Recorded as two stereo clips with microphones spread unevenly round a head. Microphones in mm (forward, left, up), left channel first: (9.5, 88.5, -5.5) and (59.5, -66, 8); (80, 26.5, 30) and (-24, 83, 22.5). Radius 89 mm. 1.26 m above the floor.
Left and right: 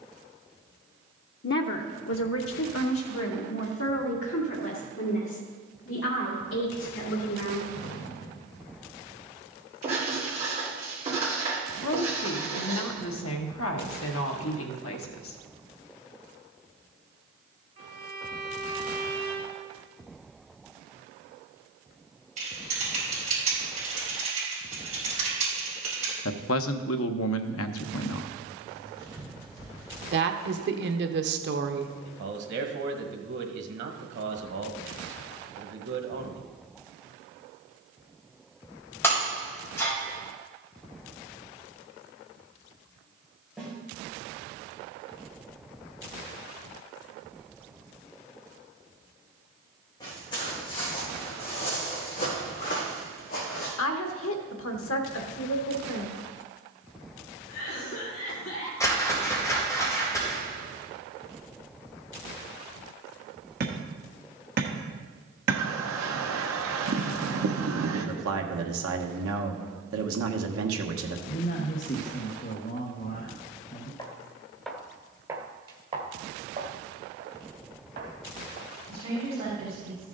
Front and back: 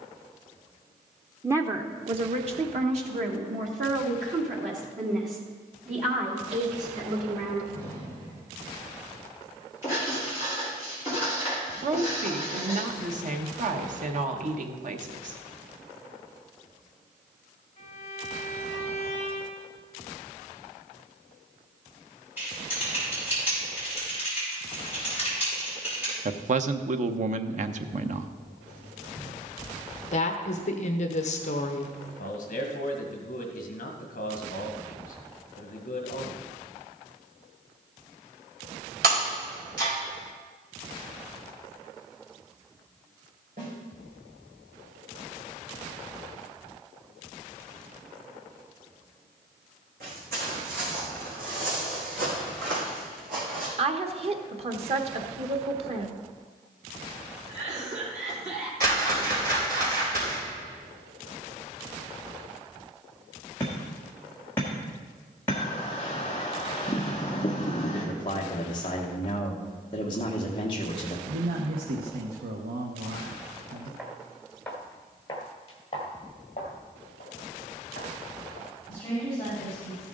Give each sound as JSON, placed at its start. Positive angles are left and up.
{"t": 1.4, "sound": "a woman speaking", "azimuth_deg": 75, "distance_m": 0.6}
{"t": 7.7, "sound": "an explosion", "azimuth_deg": 175, "distance_m": 3.0}
{"t": 9.8, "sound": "writing", "azimuth_deg": -130, "distance_m": 4.0}
{"t": 11.8, "sound": "a woman speaking", "azimuth_deg": 130, "distance_m": 1.1}
{"t": 17.8, "sound": "a violin", "azimuth_deg": -105, "distance_m": 3.5}
{"t": 22.4, "sound": "typing on a keyboard", "azimuth_deg": -125, "distance_m": 4.5}
{"t": 26.2, "sound": "a man speaking", "azimuth_deg": 125, "distance_m": 0.7}
{"t": 28.7, "sound": "writing", "azimuth_deg": -115, "distance_m": 4.0}
{"t": 30.1, "sound": "a woman speaking", "azimuth_deg": -55, "distance_m": 0.9}
{"t": 32.0, "sound": "a man speaking", "azimuth_deg": -55, "distance_m": 1.6}
{"t": 39.0, "sound": "breaking glass", "azimuth_deg": -170, "distance_m": 4.5}
{"t": 43.6, "sound": "a snare drum", "azimuth_deg": -160, "distance_m": 4.5}
{"t": 50.0, "sound": "footsteps", "azimuth_deg": 180, "distance_m": 4.5}
{"t": 53.8, "sound": "a woman speaking", "azimuth_deg": 110, "distance_m": 1.2}
{"t": 57.5, "sound": "a cough", "azimuth_deg": 140, "distance_m": 3.5}
{"t": 58.8, "sound": "a whoosh", "azimuth_deg": -175, "distance_m": 3.0}
{"t": 63.6, "sound": "hammering", "azimuth_deg": -105, "distance_m": 1.3}
{"t": 65.5, "sound": "a bird", "azimuth_deg": -90, "distance_m": 0.9}
{"t": 68.0, "sound": "a man speaking", "azimuth_deg": -90, "distance_m": 1.2}
{"t": 71.3, "sound": "a man speaking", "azimuth_deg": 160, "distance_m": 0.9}
{"t": 74.0, "sound": "footsteps", "azimuth_deg": 80, "distance_m": 1.3}
{"t": 78.9, "sound": "a woman speaking", "azimuth_deg": -100, "distance_m": 3.5}